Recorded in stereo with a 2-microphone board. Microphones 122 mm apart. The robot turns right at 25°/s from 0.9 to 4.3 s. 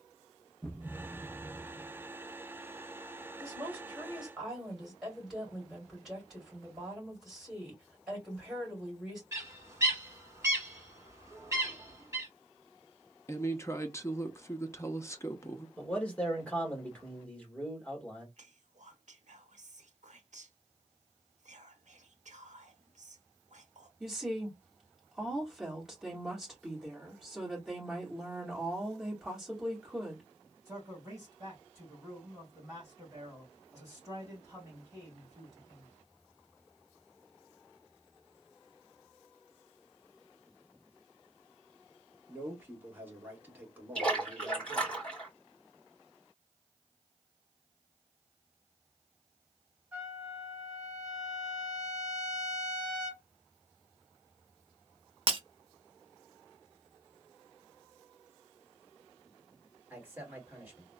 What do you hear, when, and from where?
0.6 s a thud: 5° left (ahead or behind), 0.7 m; by 2.1 s 5° right (ahead or behind), 0.7 m
3.4 s a woman speaking: 25° right (ahead or behind), 3 m; by 9.2 s 5° right (ahead or behind), 3 m
9.3 s a bird: 20° right (ahead or behind), 2 m
13.3 s a woman speaking: 25° left (ahead or behind), 0.6 m
15.8 s a man speaking: 10° left (ahead or behind), 1.6 m
18.4 s whispering: 70° right (ahead or behind), 0.9 m
24.0 s a woman speaking: 5° right (ahead or behind), 1.8 m
30.6 s a man speaking: 10° right (ahead or behind), 2.5 m
42.3 s a man speaking: 15° right (ahead or behind), 1.5 m
44.0 s a splash: 10° left (ahead or behind), 2.5 m
49.9 s a trumpet: 10° right (ahead or behind), 2.5 m
55.3 s breaking glass: 50° right (ahead or behind), 0.7 m
59.9 s a man speaking: 15° right (ahead or behind), 3 m